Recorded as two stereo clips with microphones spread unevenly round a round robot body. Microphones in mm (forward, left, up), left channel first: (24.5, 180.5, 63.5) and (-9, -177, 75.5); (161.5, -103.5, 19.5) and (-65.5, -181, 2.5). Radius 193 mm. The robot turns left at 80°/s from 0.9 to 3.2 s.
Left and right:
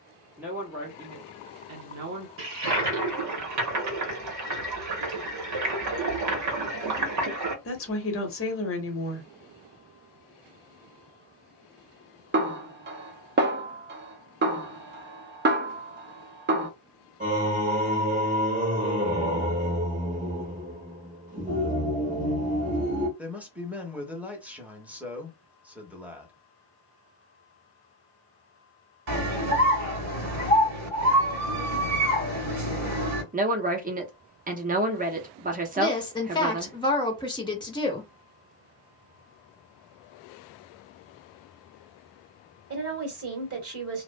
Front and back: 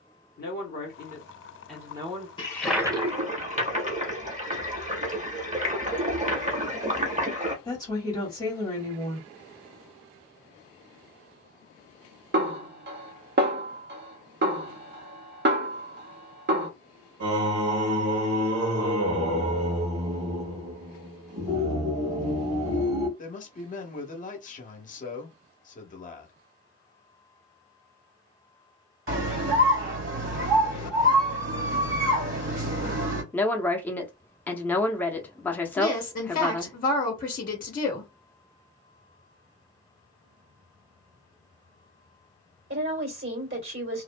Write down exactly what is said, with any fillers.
No one wrote in it, and no one... That's why he don't sailor anymore. There must be men where the lights shine, so, said the lad. No one wrote in it, and no one read it, but herself, This, in her fact, brother. Varro proceeded to do. It had always seemed that she was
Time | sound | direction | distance
0.4 | a woman speaking | 10° right | 1.0 m
2.4 | a toilet flushing | 50° right | 1.1 m
7.7 | a woman speaking | 90° left | 1.0 m
12.3 | a snare drum | 150° right | 0.7 m
17.2 | singing | 165° right | 1.0 m
23.2 | a man speaking | 10° right | 0.8 m
29.1 | a scream | 140° right | 1.6 m
33.3 | a woman speaking | 65° right | 0.7 m
35.8 | a woman speaking | 25° left | 0.7 m
42.7 | a woman speaking | 145° right | 1.6 m